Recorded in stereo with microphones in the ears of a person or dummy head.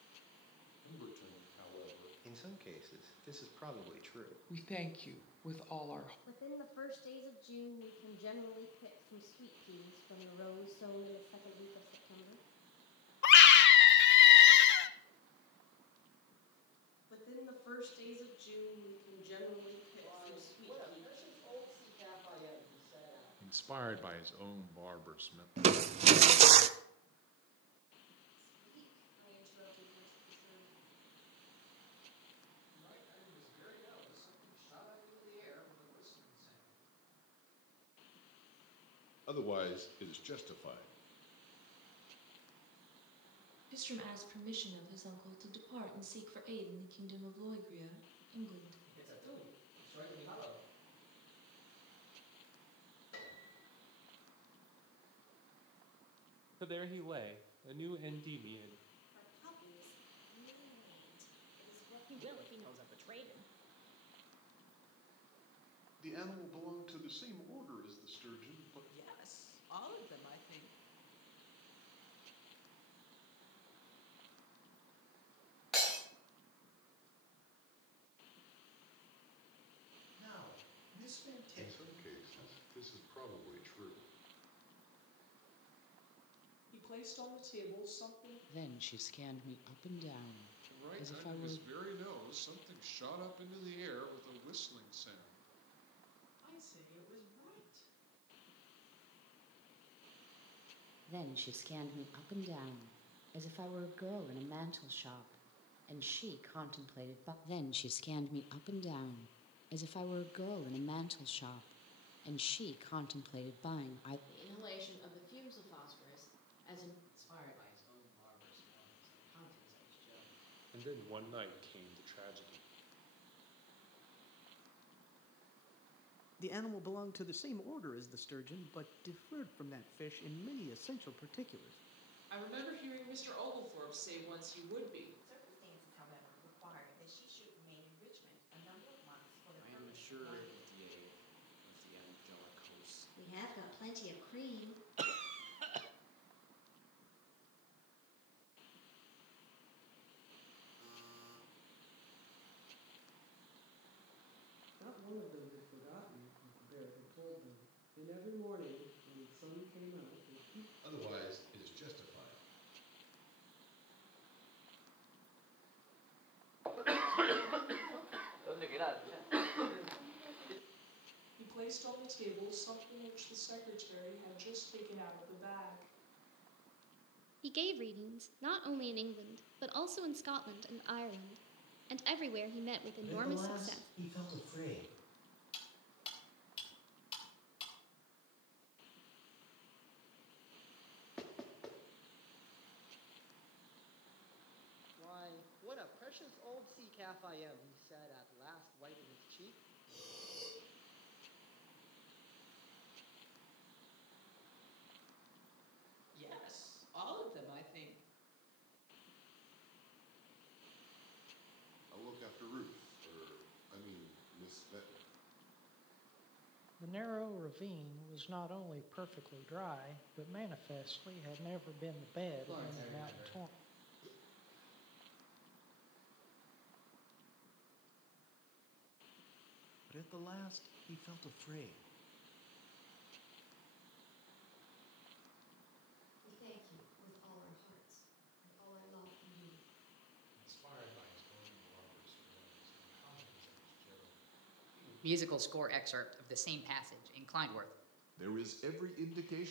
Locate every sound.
0.8 s a man speaking: 60° left (ahead or behind), 1.9 m
2.2 s a man speaking: centre (ahead or behind), 1.5 m
4.5 s a woman speaking: 10° left (ahead or behind), 1.3 m
6.3 s a woman speaking: 80° left, 1.1 m
13.2 s a scream: 60° left (ahead or behind), 0.8 m
17.1 s a woman speaking: 60° left (ahead or behind), 3.5 m
20.0 s a man speaking: 20° right (ahead or behind), 7 m
23.4 s a man speaking: 10° right (ahead or behind), 0.9 m
25.6 s crushing: 30° right (ahead or behind), 0.5 m
28.4 s a woman speaking: 75° right (ahead or behind), 6.5 m
32.7 s a man speaking: centre (ahead or behind), 8 m
39.3 s a man speaking: 45° left (ahead or behind), 1.1 m
43.7 s a woman speaking: 50° right (ahead or behind), 2.5 m
48.9 s a man speaking: 55° right (ahead or behind), 8 m
53.1 s a piano: 85° left, 4 m
56.6 s a man speaking: 25° right (ahead or behind), 0.9 m
59.1 s a woman speaking: 65° left (ahead or behind), 3.5 m
62.1 s a woman speaking: 35° right (ahead or behind), 1.2 m
66.0 s a man speaking: 5° right (ahead or behind), 2.5 m
68.9 s a woman speaking: 70° left (ahead or behind), 1.3 m
75.7 s breaking glass: centre (ahead or behind), 6.5 m
80.2 s a man speaking: 65° right (ahead or behind), 7 m
81.6 s a man speaking: 10° left (ahead or behind), 3 m
86.7 s a woman speaking: 45° left (ahead or behind), 2.5 m
88.5 s a woman speaking: 40° left (ahead or behind), 0.7 m
90.7 s a man speaking: 65° right (ahead or behind), 1.6 m
96.4 s a woman speaking: 45° right (ahead or behind), 8 m
101.1 s a woman speaking: 15° right (ahead or behind), 1.2 m
107.4 s a woman speaking: 30° left (ahead or behind), 0.6 m
114.3 s a woman speaking: 20° left (ahead or behind), 2.5 m
117.0 s a man speaking: 10° right (ahead or behind), 8.5 m
120.7 s a man speaking: 25° right (ahead or behind), 1.3 m
126.4 s a man speaking: 15° left (ahead or behind), 0.5 m
132.3 s a woman speaking: 55° right (ahead or behind), 3 m
135.2 s a woman speaking: 20° right (ahead or behind), 8 m
139.6 s a man speaking: 70° right (ahead or behind), 1.9 m
143.2 s a woman speaking: 60° left (ahead or behind), 3 m
145.0 s a cough: 35° right (ahead or behind), 0.9 m
150.8 s a buzzer: 30° right (ahead or behind), 7.5 m
154.8 s a woman speaking: 45° right (ahead or behind), 1.8 m
160.8 s a man speaking: 55° right (ahead or behind), 5 m
166.7 s a cough: 5° right (ahead or behind), 0.5 m
171.4 s a woman speaking: 80° right, 3 m
177.4 s a woman speaking: 35° right (ahead or behind), 0.8 m
183.0 s a man speaking: 25° left (ahead or behind), 5 m
185.5 s cutlery clinking: 30° left (ahead or behind), 3 m
191.2 s knocking: 5° left (ahead or behind), 2 m
195.0 s a man speaking: 5° right (ahead or behind), 1.5 m
199.9 s breathing: 5° left (ahead or behind), 4.5 m
206.1 s a woman speaking: 45° right (ahead or behind), 3.5 m
211.9 s a man speaking: 20° right (ahead or behind), 2.5 m
216.8 s a man speaking: 5° right (ahead or behind), 0.9 m
222.5 s a man speaking: 25° right (ahead or behind), 2 m
224.0 s a splash: 15° right (ahead or behind), 5 m
229.9 s a man speaking: 10° left (ahead or behind), 0.8 m
236.2 s a woman speaking: 60° left (ahead or behind), 4.5 m
240.3 s a man speaking: 40° right (ahead or behind), 4.5 m
245.0 s a woman speaking: 70° right (ahead or behind), 1.0 m
248.2 s a man speaking: 80° right, 0.9 m